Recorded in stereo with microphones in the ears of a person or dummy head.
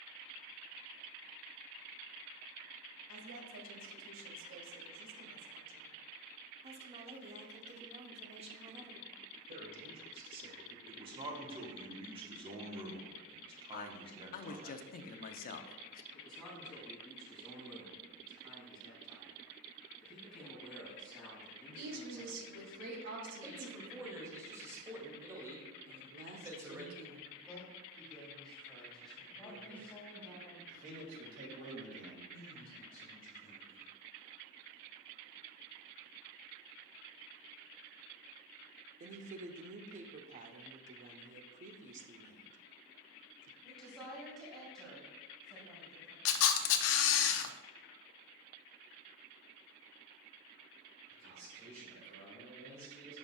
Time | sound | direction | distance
3.1 | a woman speaking | 75° right (ahead or behind) | 1.7 m
6.6 | a woman speaking | 35° right (ahead or behind) | 0.8 m
9.5 | a man speaking | 45° right (ahead or behind) | 1.5 m
10.9 | a man speaking | 25° right (ahead or behind) | 1.0 m
13.7 | a man speaking | 50° left (ahead or behind) | 0.6 m
16.1 | a man speaking | centre (ahead or behind) | 2.5 m
21.7 | a woman speaking | 65° right (ahead or behind) | 1.6 m
23.4 | a man speaking | 15° right (ahead or behind) | 1.7 m
25.9 | a woman speaking | 55° right (ahead or behind) | 1.2 m
27.4 | a man speaking | 5° left (ahead or behind) | 2.5 m
29.3 | a woman speaking | 10° left (ahead or behind) | 2.5 m
30.7 | a man speaking | 55° right (ahead or behind) | 2 m
32.3 | a man speaking | 45° left (ahead or behind) | 1.9 m
39.0 | a woman speaking | 40° right (ahead or behind) | 0.7 m
43.6 | a woman speaking | centre (ahead or behind) | 3 m
46.2 | a camera shutter | 70° left (ahead or behind) | 0.5 m
51.1 | a man speaking | 75° right (ahead or behind) | 2.5 m